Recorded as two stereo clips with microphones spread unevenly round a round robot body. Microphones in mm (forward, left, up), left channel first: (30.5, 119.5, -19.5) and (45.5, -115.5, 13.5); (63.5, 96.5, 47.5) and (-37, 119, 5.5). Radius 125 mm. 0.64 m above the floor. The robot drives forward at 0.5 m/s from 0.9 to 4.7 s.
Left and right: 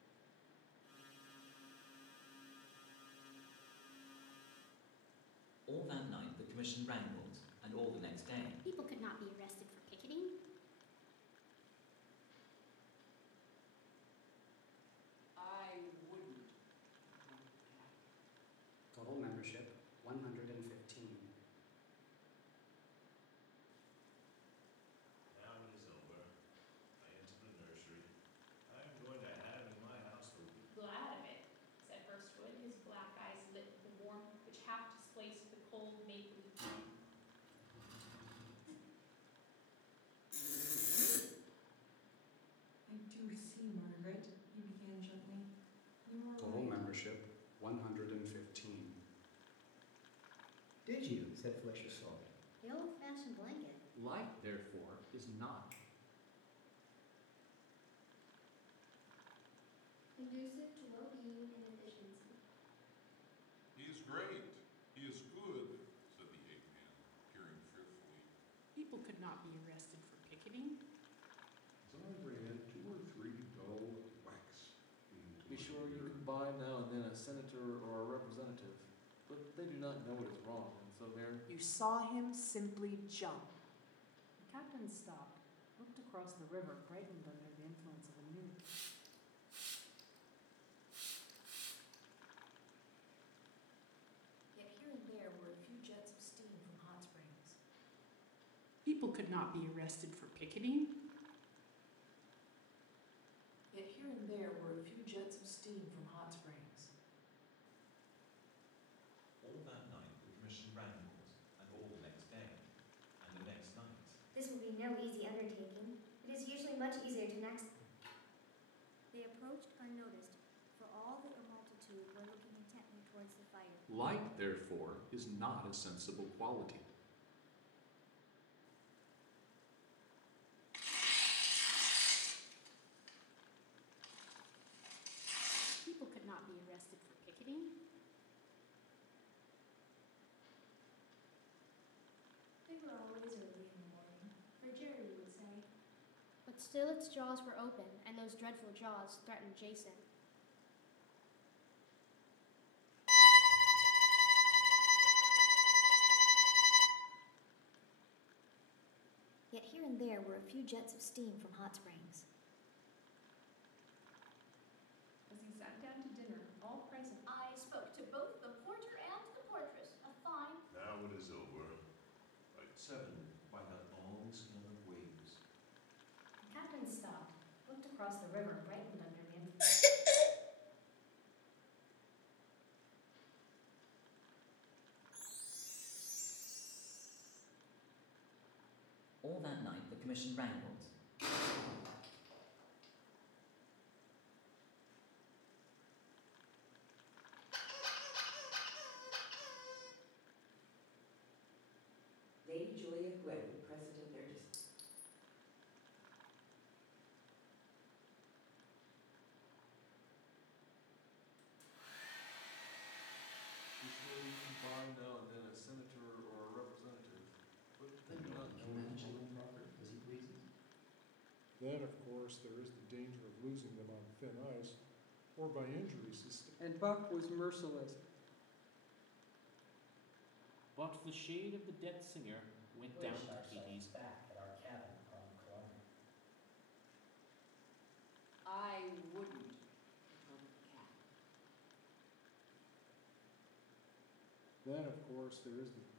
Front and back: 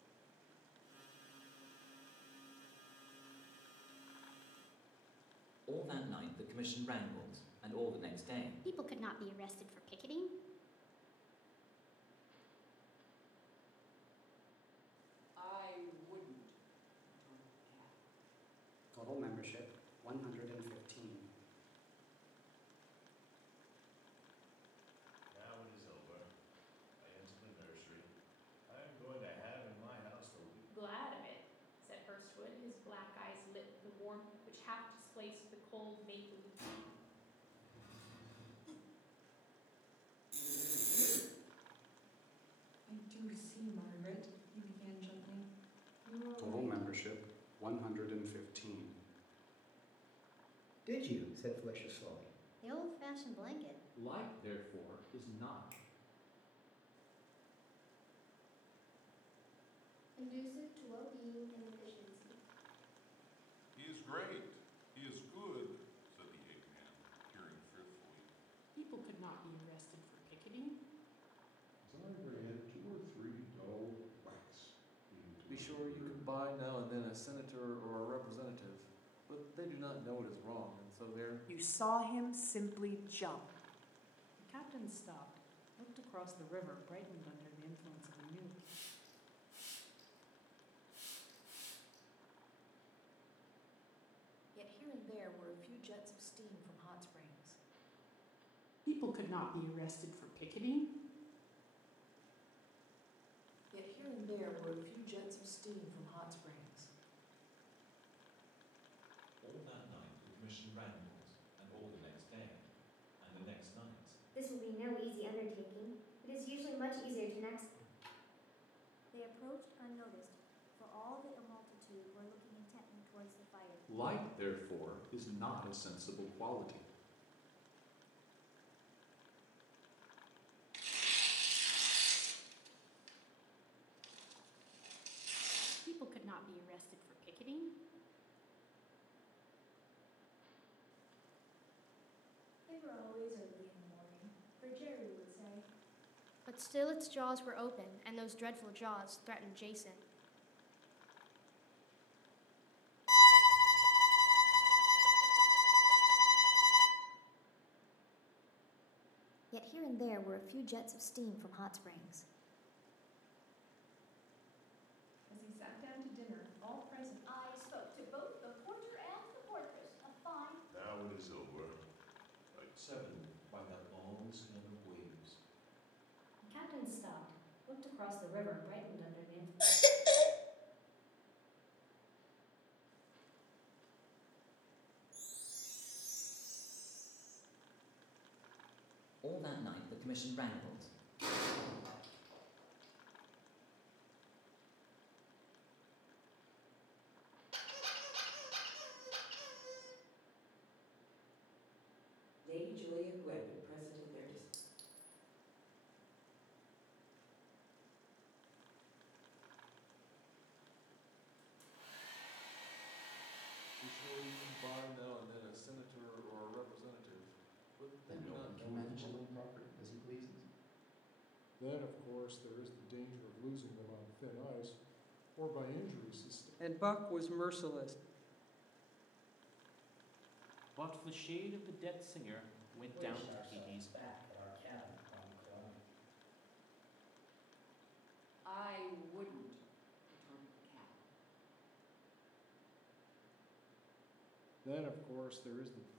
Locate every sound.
5.7 s a man speaking: 105° left, 2.0 m
8.7 s a woman speaking: 95° left, 0.9 m
15.4 s a woman speaking: 125° left, 2 m
18.9 s a man speaking: 120° left, 1.6 m
25.3 s a man speaking: 100° left, 3.5 m
30.7 s a woman speaking: 80° left, 1.4 m
36.6 s a rattle: 100° right, 1.4 m
38.6 s a whoosh: 75° left, 1.4 m
40.3 s a zipper: 135° left, 1.2 m
42.9 s a woman speaking: 90° left, 3 m
46.4 s a man speaking: 110° left, 1.5 m
50.9 s a man speaking: 75° left, 2.5 m
52.6 s a woman speaking: 110° left, 1.3 m
54.0 s a man speaking: 65° right, 1.0 m
55.7 s a finger snap: 135° left, 2.0 m
60.2 s a woman speaking: 85° left, 2.5 m
63.8 s a man speaking: 75° left, 1.5 m
68.8 s a woman speaking: 70° right, 0.6 m
71.8 s a man speaking: straight behind, 1.1 m
75.5 s a man speaking: 155° left, 1.0 m
81.5 s a woman speaking: 90° left, 0.7 m
84.4 s a woman speaking: 170° right, 0.8 m
88.6 s a hiss: 90° right, 1.3 m
94.5 s a woman speaking: 80° left, 1.5 m
98.9 s a woman speaking: 90° right, 0.6 m
103.7 s a woman speaking: 115° left, 2 m
109.4 s a man speaking: 165° left, 3 m
114.3 s a woman speaking: 110° right, 1.3 m
117.7 s ticking: 80° left, 2.5 m
119.1 s a woman speaking: 100° right, 0.5 m
123.9 s a man speaking: 80° right, 0.6 m
130.7 s tearing paper: straight behind, 0.8 m
135.9 s a woman speaking: 155° left, 0.7 m
142.7 s a woman speaking: 145° right, 1.7 m
146.5 s a woman speaking: 125° left, 0.5 m
153.1 s a violin: 30° left, 0.6 m
159.5 s a woman speaking: 65° left, 0.6 m
165.3 s a woman speaking: 175° left, 1.6 m
167.3 s a woman speaking: 90° right, 1.3 m
170.7 s a man speaking: 165° left, 1.3 m
172.8 s a man speaking: 140° left, 3.5 m
176.4 s a woman speaking: 145° left, 3 m
179.6 s a baby crying: 45° left, 0.6 m
185.1 s a chime: 175° right, 3.5 m
189.2 s a man speaking: 50° left, 1.0 m
191.2 s a gunshot: 125° left, 3.5 m
197.5 s a squeak: 165° left, 1.4 m
202.4 s a woman speaking: 175° right, 2.5 m
204.5 s a clink: 160° left, 1.2 m
211.4 s a hair dryer: 145° left, 2.5 m
213.8 s a man speaking: 130° left, 1.9 m
218.1 s a man speaking: 85° left, 1.9 m
221.6 s a man speaking: 50° right, 0.6 m
226.6 s a woman speaking: 125° left, 0.6 m
230.8 s a man speaking: 150° right, 0.6 m
232.9 s a man speaking: straight behind, 3.5 m
238.4 s a woman speaking: 145° left, 1.4 m
244.7 s a man speaking: 140° left, 0.6 m